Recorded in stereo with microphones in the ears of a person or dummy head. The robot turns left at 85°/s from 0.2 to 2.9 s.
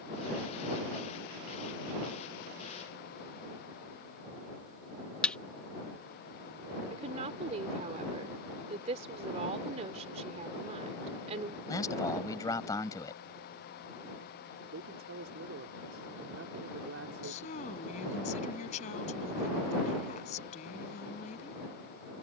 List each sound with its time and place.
5.2 s a thud: centre (ahead or behind)
6.9 s a woman speaking: 40° right (ahead or behind)
11.7 s a man speaking: 15° left (ahead or behind)
14.7 s a man speaking: 80° right
17.2 s a woman speaking: 40° left (ahead or behind)